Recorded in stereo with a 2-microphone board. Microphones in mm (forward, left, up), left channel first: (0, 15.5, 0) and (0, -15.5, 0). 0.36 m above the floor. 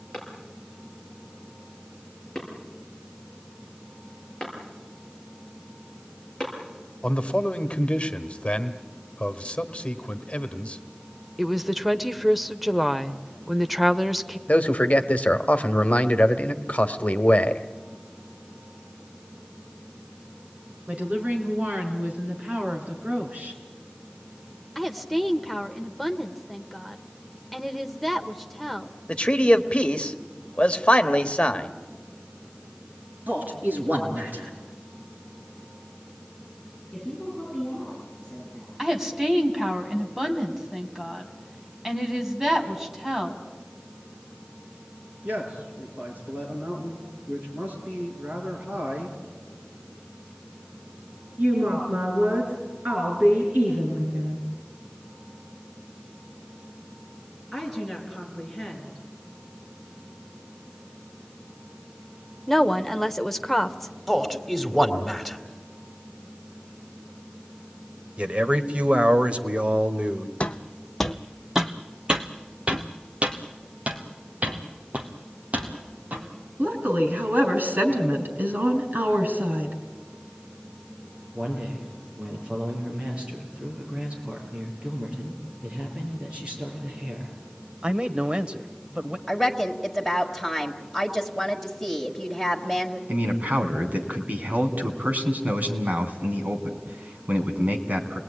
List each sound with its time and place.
0.1 s a clap: 5° left (ahead or behind), 7.5 m
7.0 s a man speaking: 40° left (ahead or behind), 1.4 m
11.4 s a woman speaking: centre (ahead or behind), 0.9 m
14.5 s a man speaking: 50° left (ahead or behind), 1.2 m
20.9 s a woman speaking: 45° right (ahead or behind), 4.5 m
24.8 s a woman speaking: centre (ahead or behind), 1.0 m
29.1 s a man speaking: 40° left (ahead or behind), 1.2 m
33.3 s a man speaking: 65° right (ahead or behind), 6 m
36.9 s a woman speaking: 30° left (ahead or behind), 7.5 m
38.8 s a woman speaking: 10° right (ahead or behind), 3 m
45.2 s a man speaking: 60° right (ahead or behind), 6 m
51.4 s a woman speaking: 75° right (ahead or behind), 6 m
57.5 s a woman speaking: 5° left (ahead or behind), 5.5 m
62.5 s a woman speaking: 5° left (ahead or behind), 1.0 m
64.1 s a man speaking: 5° right (ahead or behind), 2 m
68.2 s a man speaking: 40° right (ahead or behind), 1.5 m
70.4 s footsteps: 45° left (ahead or behind), 0.9 m; by 76.2 s 50° right (ahead or behind), 5 m
76.6 s a woman speaking: 75° right (ahead or behind), 4.5 m
81.3 s a man speaking: 30° right (ahead or behind), 7.5 m
87.8 s a man speaking: 35° right (ahead or behind), 1.4 m
89.3 s a woman speaking: 10° right (ahead or behind), 1.8 m
93.1 s a man speaking: 60° right (ahead or behind), 3 m